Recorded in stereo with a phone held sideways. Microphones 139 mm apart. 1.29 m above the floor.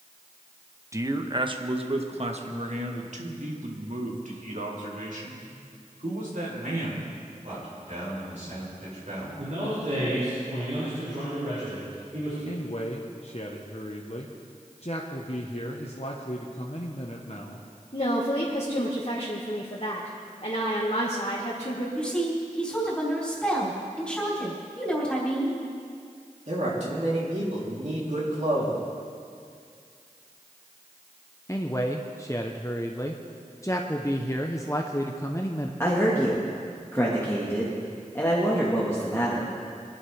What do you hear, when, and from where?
0.9 s a man speaking: 20° right (ahead or behind), 0.8 m; by 7.1 s 70° right (ahead or behind), 3.5 m
7.4 s a man speaking: 60° right (ahead or behind), 5.5 m
9.4 s a man speaking: 65° right (ahead or behind), 5.5 m
12.4 s a man speaking: 50° left (ahead or behind), 1.0 m
17.9 s a woman speaking: 50° left (ahead or behind), 1.6 m
21.9 s a woman speaking: 5° left (ahead or behind), 3.5 m
26.5 s a man speaking: 55° right (ahead or behind), 3 m
31.5 s a man speaking: 20° left (ahead or behind), 0.7 m
35.8 s a man speaking: 20° left (ahead or behind), 1.5 m